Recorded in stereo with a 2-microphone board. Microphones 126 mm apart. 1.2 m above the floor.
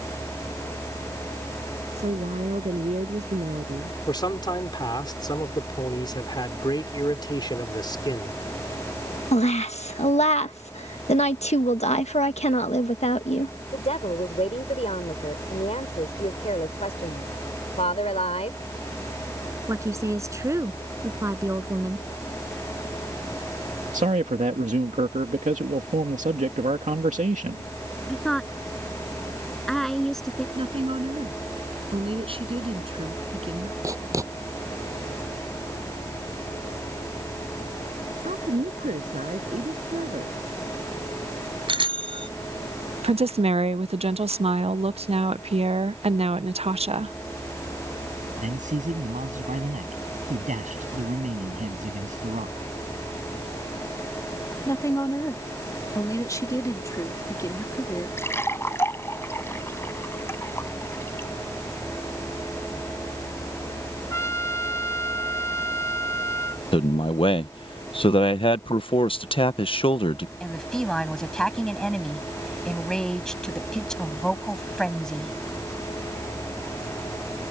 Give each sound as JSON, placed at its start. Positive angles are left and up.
{"t": 2.0, "sound": "a woman speaking", "side_deg": -65}
{"t": 4.1, "sound": "a man speaking", "side_deg": 35}
{"t": 9.3, "sound": "a woman speaking", "side_deg": 60}
{"t": 13.7, "sound": "a woman speaking", "side_deg": 60}
{"t": 19.7, "sound": "a woman speaking", "side_deg": -25}
{"t": 23.9, "sound": "a man speaking", "side_deg": -80}
{"t": 28.1, "sound": "a woman speaking", "side_deg": 5}
{"t": 30.6, "sound": "a woman speaking", "side_deg": -45}
{"t": 33.8, "sound": "writing", "side_deg": -25}
{"t": 38.2, "sound": "a woman speaking", "side_deg": -75}
{"t": 41.7, "sound": "a bicycle bell", "side_deg": -45}
{"t": 43.0, "sound": "a woman speaking", "side_deg": -55}
{"t": 48.4, "sound": "a man speaking", "side_deg": -85}
{"t": 54.6, "sound": "a woman speaking", "side_deg": 25}
{"t": 58.2, "sound": "a splash", "side_deg": 20}
{"t": 64.1, "sound": "a trumpet", "side_deg": 20}
{"t": 66.7, "sound": "a man speaking", "side_deg": 45}
{"t": 70.4, "sound": "a woman speaking", "side_deg": 5}